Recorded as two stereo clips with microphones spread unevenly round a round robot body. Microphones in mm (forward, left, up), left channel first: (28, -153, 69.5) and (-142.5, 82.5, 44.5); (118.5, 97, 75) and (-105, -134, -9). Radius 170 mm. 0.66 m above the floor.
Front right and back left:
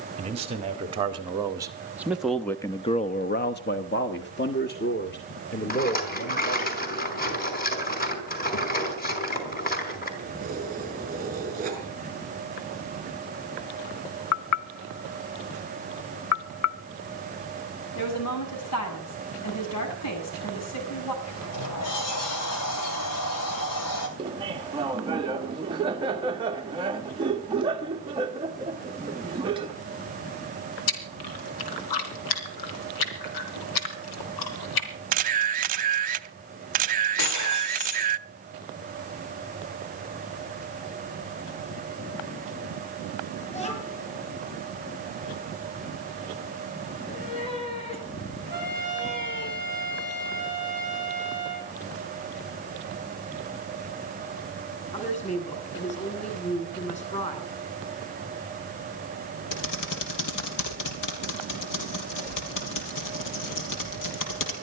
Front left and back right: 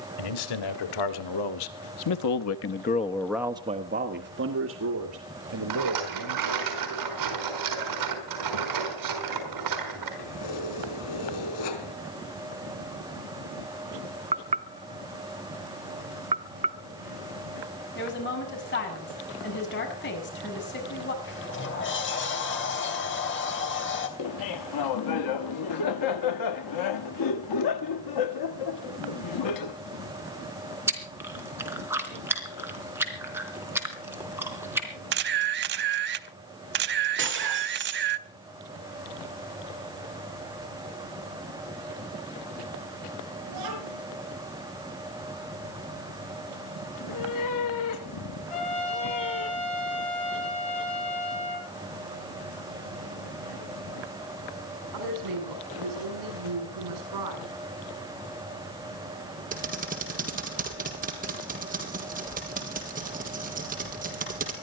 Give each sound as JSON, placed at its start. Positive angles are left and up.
{"t": 0.2, "sound": "a man speaking", "azimuth_deg": 60, "distance_m": 3.0}
{"t": 5.7, "sound": "a rattle", "azimuth_deg": -115, "distance_m": 4.5}
{"t": 10.2, "sound": "keys jangling", "azimuth_deg": 60, "distance_m": 4.5}
{"t": 14.3, "sound": "knocking", "azimuth_deg": -70, "distance_m": 1.0}
{"t": 17.9, "sound": "a woman speaking", "azimuth_deg": -10, "distance_m": 7.5}
{"t": 21.2, "sound": "a sliding door", "azimuth_deg": -10, "distance_m": 3.0}
{"t": 24.2, "sound": "laughter", "azimuth_deg": 60, "distance_m": 1.1}
{"t": 30.9, "sound": "chewing", "azimuth_deg": -50, "distance_m": 3.0}
{"t": 35.1, "sound": "a camera shutter", "azimuth_deg": 170, "distance_m": 0.5}
{"t": 37.2, "sound": "breaking glass", "azimuth_deg": -80, "distance_m": 3.5}
{"t": 43.5, "sound": "a child speaking", "azimuth_deg": -120, "distance_m": 9.0}
{"t": 47.0, "sound": "a cat meowing", "azimuth_deg": 20, "distance_m": 2.5}
{"t": 48.5, "sound": "a trumpet", "azimuth_deg": -20, "distance_m": 9.0}
{"t": 54.9, "sound": "a woman speaking", "azimuth_deg": -120, "distance_m": 9.5}
{"t": 59.5, "sound": "typing on a keyboard", "azimuth_deg": -65, "distance_m": 3.5}